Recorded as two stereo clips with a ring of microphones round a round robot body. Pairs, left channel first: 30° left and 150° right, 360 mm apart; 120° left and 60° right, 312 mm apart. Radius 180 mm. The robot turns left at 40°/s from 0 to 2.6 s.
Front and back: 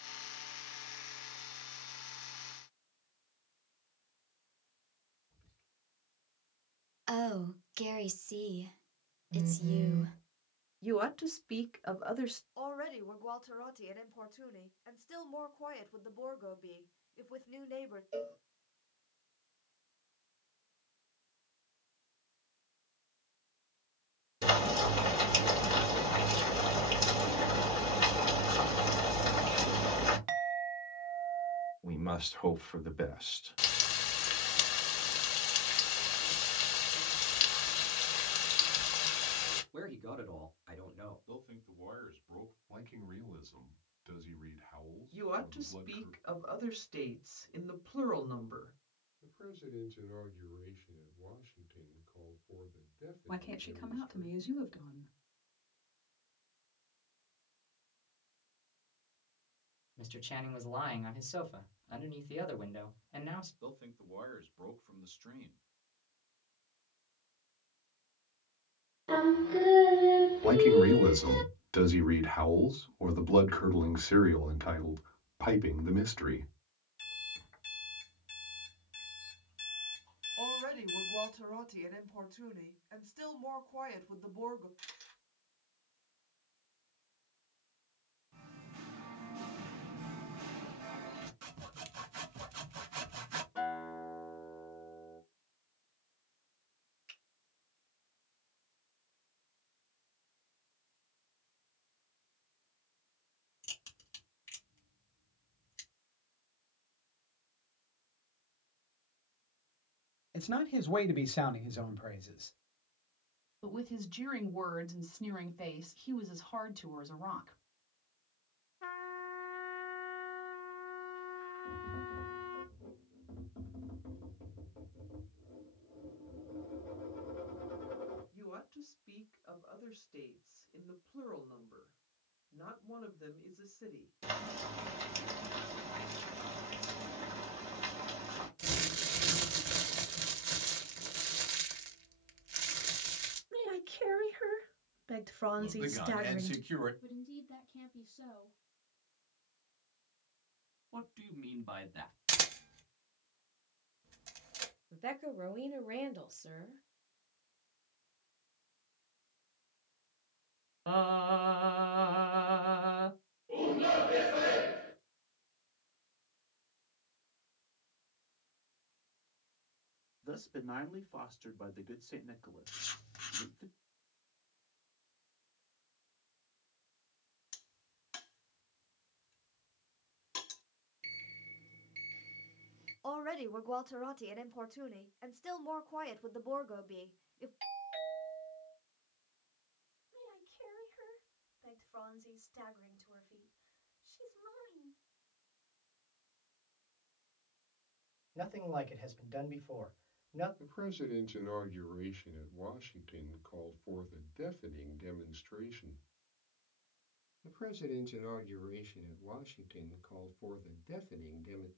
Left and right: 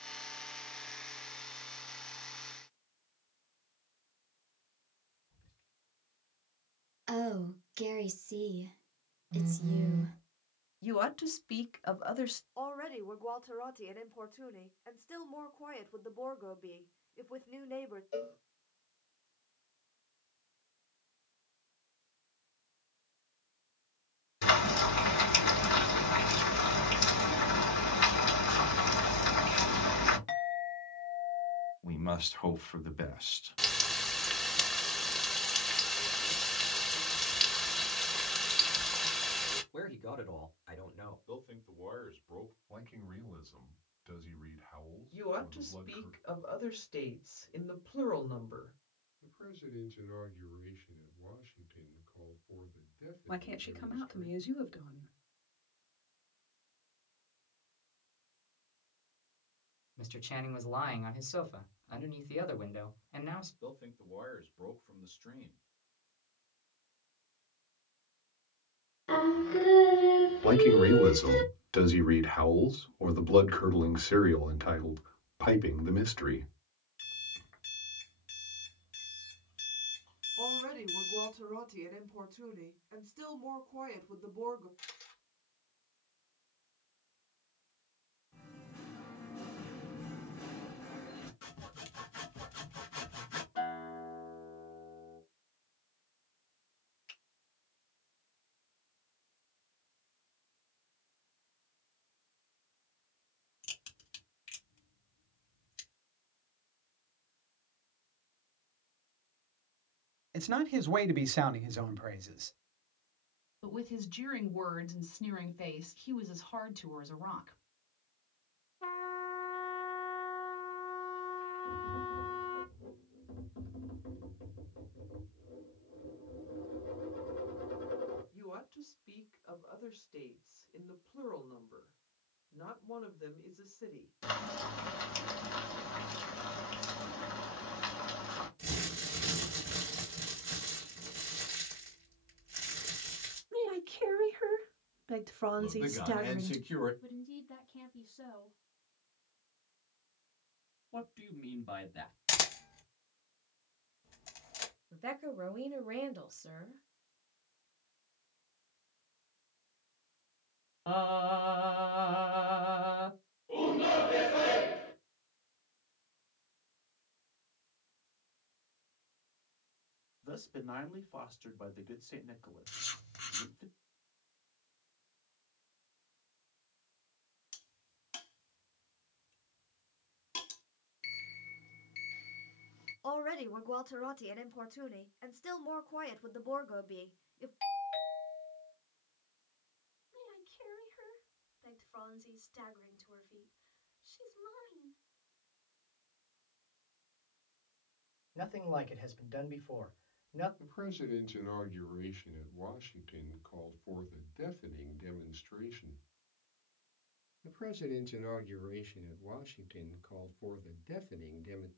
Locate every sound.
5.3 s whispering: 120° left, 2.5 m
7.1 s a woman speaking: 110° right, 0.6 m
9.3 s a phone buzzing: 85° right, 0.6 m
10.8 s a woman speaking: 120° left, 0.6 m
12.6 s a woman speaking: 40° left, 0.7 m
18.1 s a cowbell: 140° left, 0.8 m
24.4 s frying: 130° left, 3.5 m
30.3 s a clink: straight behind, 0.6 m
31.8 s a man speaking: 120° left, 0.9 m
33.6 s frying: 30° left, 0.6 m
39.7 s a man speaking: 155° left, 1.6 m
41.3 s a man speaking: 145° left, 1.5 m
42.7 s a man speaking: 155° right, 1.2 m
45.1 s a woman speaking: 165° left, 1.2 m
49.2 s a man speaking: 110° left, 3 m
53.3 s a woman speaking: 110° left, 2 m
60.0 s a man speaking: 105° left, 2.5 m
63.6 s a man speaking: 175° left, 1.0 m
69.1 s singing: 140° left, 0.9 m
70.4 s a man speaking: 115° left, 1.9 m
77.0 s an alarm clock: 110° left, 1.7 m
80.4 s a woman speaking: 120° right, 1.0 m
84.8 s a camera shutter: 150° left, 1.5 m
88.3 s singing: 160° right, 0.7 m
91.4 s sawing: 165° left, 0.5 m
93.5 s a guitar: 125° left, 1.9 m
97.1 s a finger snap: 145° left, 1.4 m
103.6 s a crack: 110° left, 2.5 m
110.3 s a man speaking: 45° right, 0.5 m
113.6 s a woman speaking: 120° left, 2.5 m
118.8 s a trumpet: 60° left, 0.5 m
121.7 s tapping: 115° left, 1.8 m
128.3 s a woman speaking: 110° left, 1.5 m
134.2 s frying: 145° left, 1.0 m
138.6 s crumpling: 135° right, 0.9 m
143.5 s a woman speaking: 95° right, 0.7 m
145.6 s a man speaking: 170° right, 1.0 m
147.0 s a woman speaking: 100° left, 1.7 m
150.9 s a man speaking: straight behind, 1.2 m
152.3 s a camera shutter: 155° left, 0.6 m
154.9 s a woman speaking: 100° right, 0.7 m
160.9 s singing: 155° left, 1.1 m
163.5 s a shout: 140° left, 1.1 m
170.2 s a man speaking: 120° left, 3 m
172.7 s writing: 70° left, 0.9 m
177.5 s a crack: 60° left, 1.1 m
181.0 s a sliding door: 140° left, 0.5 m
183.0 s a woman speaking: 120° left, 0.6 m
187.6 s a doorbell: 140° left, 2 m
190.1 s a woman speaking: 130° left, 3.5 m
198.3 s a man speaking: 120° left, 3 m
200.6 s a man speaking: 120° left, 1.5 m
207.4 s a man speaking: 80° left, 1.3 m